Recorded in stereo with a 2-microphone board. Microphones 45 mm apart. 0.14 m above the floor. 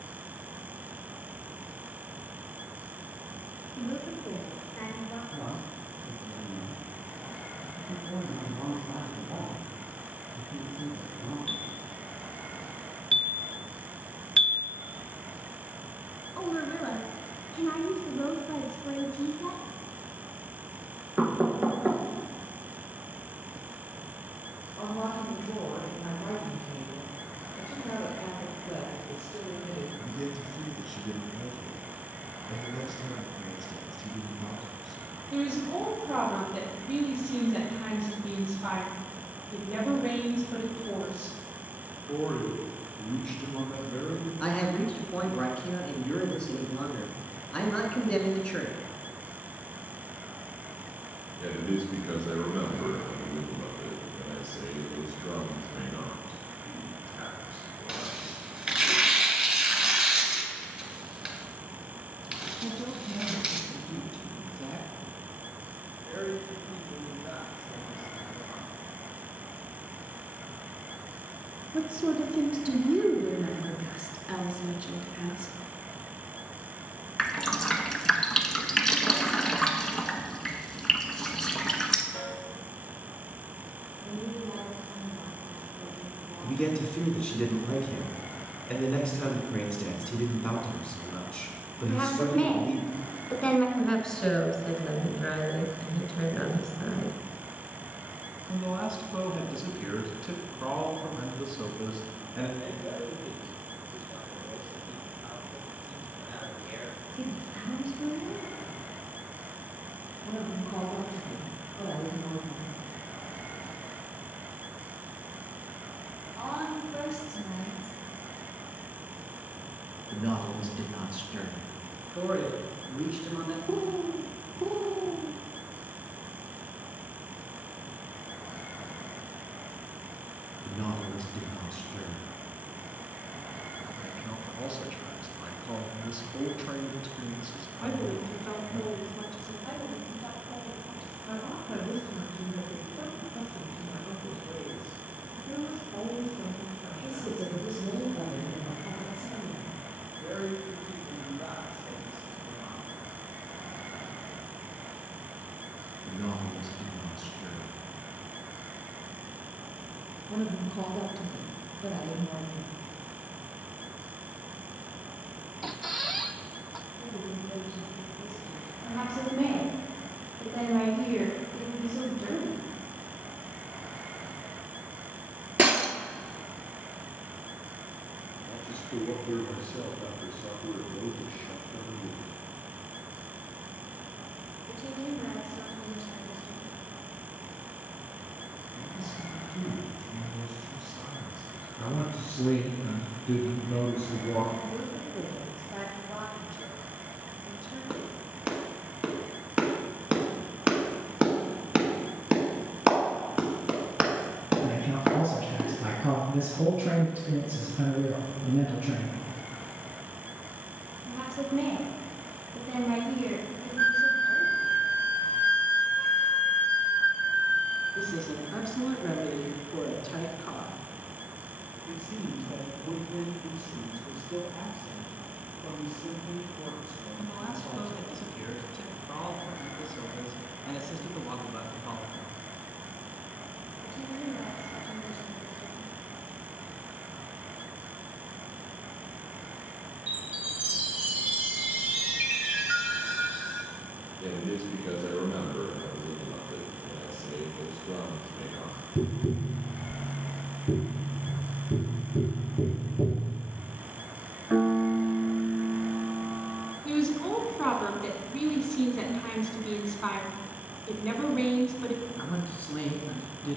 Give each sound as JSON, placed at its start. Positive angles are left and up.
{"t": 3.8, "sound": "a woman speaking", "side_deg": 25, "distance_m": 1.2}
{"t": 5.3, "sound": "a man speaking", "side_deg": -45, "distance_m": 3.0}
{"t": 11.5, "sound": "a bell", "side_deg": 15, "distance_m": 1.0}
{"t": 16.4, "sound": "a woman speaking", "side_deg": 20, "distance_m": 1.3}
{"t": 21.2, "sound": "knocking", "side_deg": -35, "distance_m": 1.5}
{"t": 24.8, "sound": "a woman speaking", "side_deg": 50, "distance_m": 2.5}
{"t": 30.0, "sound": "a man speaking", "side_deg": -10, "distance_m": 1.5}
{"t": 35.3, "sound": "a woman speaking", "side_deg": -25, "distance_m": 3.5}
{"t": 42.1, "sound": "a man speaking", "side_deg": 10, "distance_m": 2.5}
{"t": 44.4, "sound": "a man speaking", "side_deg": 20, "distance_m": 1.6}
{"t": 51.4, "sound": "a man speaking", "side_deg": -40, "distance_m": 2.0}
{"t": 57.9, "sound": "tearing paper", "side_deg": -25, "distance_m": 1.6}
{"t": 62.6, "sound": "a woman speaking", "side_deg": -20, "distance_m": 1.0}
{"t": 66.0, "sound": "a woman speaking", "side_deg": -25, "distance_m": 2.5}
{"t": 71.7, "sound": "a woman speaking", "side_deg": -30, "distance_m": 1.3}
{"t": 77.2, "sound": "dripping", "side_deg": 10, "distance_m": 0.9}
{"t": 82.1, "sound": "a piano", "side_deg": 40, "distance_m": 0.9}
{"t": 84.0, "sound": "a woman speaking", "side_deg": -45, "distance_m": 3.0}
{"t": 86.4, "sound": "a man speaking", "side_deg": 20, "distance_m": 1.4}
{"t": 91.9, "sound": "a woman speaking", "side_deg": 30, "distance_m": 1.1}
{"t": 93.8, "sound": "a woman speaking", "side_deg": 15, "distance_m": 1.2}
{"t": 98.5, "sound": "a man speaking", "side_deg": -20, "distance_m": 1.5}
{"t": 102.6, "sound": "a man speaking", "side_deg": -20, "distance_m": 2.5}
{"t": 107.1, "sound": "a woman speaking", "side_deg": -45, "distance_m": 2.0}
{"t": 110.2, "sound": "a woman speaking", "side_deg": 40, "distance_m": 3.5}
{"t": 116.3, "sound": "a woman speaking", "side_deg": -20, "distance_m": 3.5}
{"t": 120.1, "sound": "a man speaking", "side_deg": -30, "distance_m": 1.4}
{"t": 122.1, "sound": "a man speaking", "side_deg": -30, "distance_m": 1.5}
{"t": 123.7, "sound": "a bird", "side_deg": -30, "distance_m": 0.8}
{"t": 130.6, "sound": "a man speaking", "side_deg": 25, "distance_m": 1.1}
{"t": 134.0, "sound": "a man speaking", "side_deg": -30, "distance_m": 1.2}
{"t": 137.8, "sound": "a woman speaking", "side_deg": 15, "distance_m": 1.2}
{"t": 139.6, "sound": "a woman speaking", "side_deg": -10, "distance_m": 3.5}
{"t": 141.3, "sound": "a woman speaking", "side_deg": 0, "distance_m": 2.5}
{"t": 147.0, "sound": "a woman speaking", "side_deg": -40, "distance_m": 3.0}
{"t": 150.2, "sound": "a woman speaking", "side_deg": -50, "distance_m": 3.5}
{"t": 156.1, "sound": "a man speaking", "side_deg": 0, "distance_m": 1.4}
{"t": 160.3, "sound": "a woman speaking", "side_deg": 0, "distance_m": 1.9}
{"t": 165.6, "sound": "a squeak", "side_deg": -5, "distance_m": 0.5}
{"t": 167.0, "sound": "a woman speaking", "side_deg": 60, "distance_m": 3.5}
{"t": 168.8, "sound": "a woman speaking", "side_deg": -70, "distance_m": 3.5}
{"t": 175.6, "sound": "breaking glass", "side_deg": -40, "distance_m": 0.9}
{"t": 178.5, "sound": "a man speaking", "side_deg": 30, "distance_m": 1.9}
{"t": 184.7, "sound": "a woman speaking", "side_deg": -65, "distance_m": 3.0}
{"t": 188.8, "sound": "a man speaking", "side_deg": -10, "distance_m": 1.8}
{"t": 191.8, "sound": "a man speaking", "side_deg": 55, "distance_m": 2.5}
{"t": 194.6, "sound": "a woman speaking", "side_deg": -55, "distance_m": 3.0}
{"t": 197.9, "sound": "a clap", "side_deg": -25, "distance_m": 1.1}
{"t": 204.6, "sound": "a man speaking", "side_deg": -40, "distance_m": 2.5}
{"t": 211.1, "sound": "a woman speaking", "side_deg": -60, "distance_m": 2.5}
{"t": 213.8, "sound": "a flute", "side_deg": 30, "distance_m": 2.5}
{"t": 217.9, "sound": "a woman speaking", "side_deg": 20, "distance_m": 1.1}
{"t": 221.9, "sound": "a man speaking", "side_deg": -35, "distance_m": 2.5}
{"t": 227.2, "sound": "a man speaking", "side_deg": 15, "distance_m": 1.1}
{"t": 233.8, "sound": "a woman speaking", "side_deg": -60, "distance_m": 2.5}
{"t": 240.1, "sound": "a chime", "side_deg": -45, "distance_m": 3.0}
{"t": 244.2, "sound": "a man speaking", "side_deg": -55, "distance_m": 2.5}
{"t": 248.9, "sound": "tapping", "side_deg": 15, "distance_m": 0.6}
{"t": 254.5, "sound": "a piano", "side_deg": -25, "distance_m": 0.7}
{"t": 256.9, "sound": "a woman speaking", "side_deg": 20, "distance_m": 1.2}
{"t": 262.2, "sound": "a man speaking", "side_deg": 40, "distance_m": 1.4}